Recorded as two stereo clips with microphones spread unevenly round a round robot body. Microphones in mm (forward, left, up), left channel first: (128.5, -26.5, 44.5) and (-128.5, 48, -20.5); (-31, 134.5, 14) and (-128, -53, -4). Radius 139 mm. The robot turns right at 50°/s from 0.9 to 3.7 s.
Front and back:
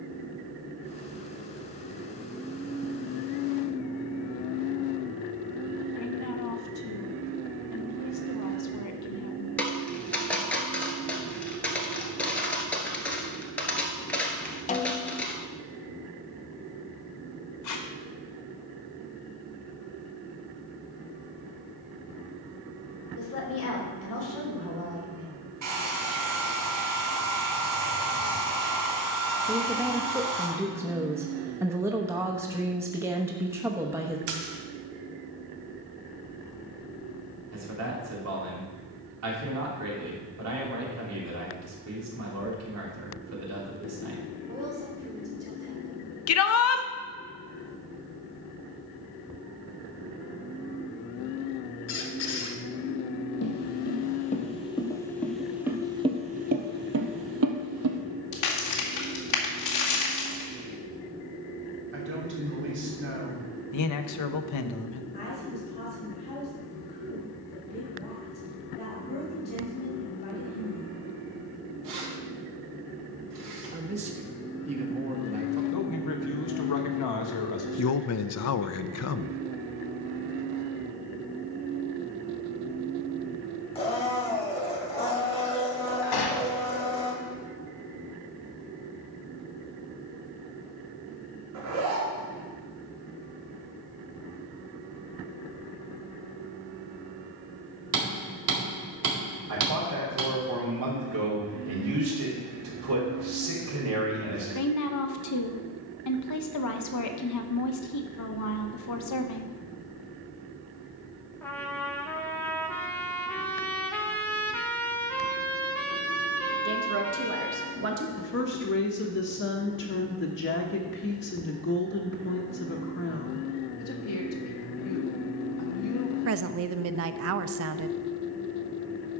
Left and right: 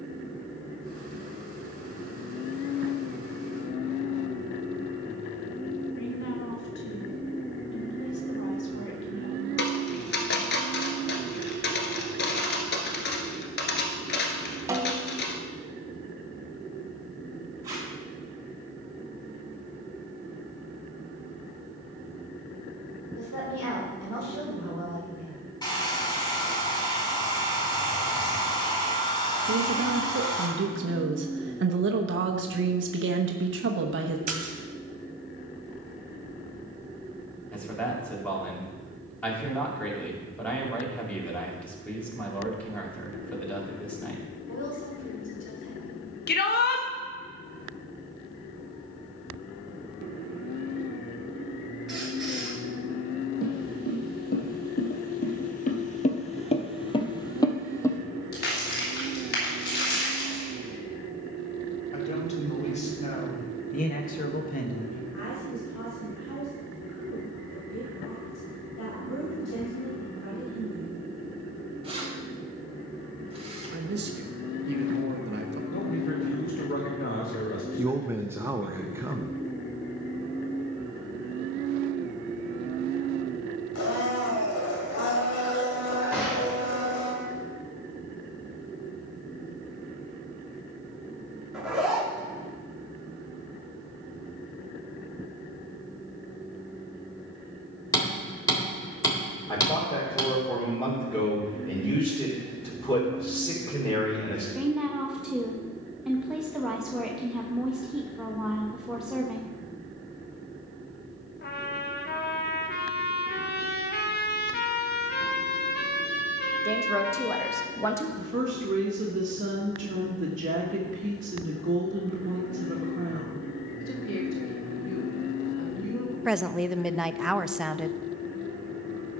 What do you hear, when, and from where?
6.0 s a woman speaking: 15° left, 1.3 m
9.6 s a dropped coin: 55° left, 1.4 m
14.7 s a snare drum: 75° right, 0.8 m
17.6 s tape being pulled: 40° right, 1.3 m
23.2 s a woman speaking: 30° left, 3.5 m
25.6 s a hair dryer: 135° left, 4 m
29.5 s a woman speaking: 125° right, 0.9 m
34.3 s a splash: 170° right, 2 m
37.5 s a man speaking: 145° left, 3 m
44.5 s a woman speaking: 90° left, 2.5 m
46.3 s a shout: 20° left, 0.8 m
51.9 s a squeak: 25° right, 1.7 m
53.4 s footsteps: 15° left, 1.8 m; by 58.0 s 135° left, 1.6 m
58.3 s a crack: 10° left, 2.5 m
61.9 s a man speaking: 120° left, 3 m
63.7 s a man speaking: 5° left, 0.8 m
65.1 s a woman speaking: 40° left, 4.5 m
71.8 s keys jangling: straight behind, 4 m
73.7 s a man speaking: 140° right, 1.3 m
75.7 s a man speaking: 5° left, 1.5 m
77.8 s a man speaking: 45° right, 0.5 m
83.8 s a blender: 55° left, 2.5 m
86.1 s a gunshot: 25° right, 1.9 m
91.5 s a zipper: 155° left, 2.5 m
97.9 s hammering: 135° left, 3.5 m
99.5 s a man speaking: 140° left, 3.5 m
104.5 s a woman speaking: 35° right, 1.1 m
111.4 s a trumpet: 80° left, 1.2 m
116.7 s a woman speaking: 140° left, 1.5 m
118.2 s a woman speaking: 65° right, 1.0 m
123.8 s a woman speaking: 25° left, 1.8 m
126.2 s a woman speaking: 160° left, 0.6 m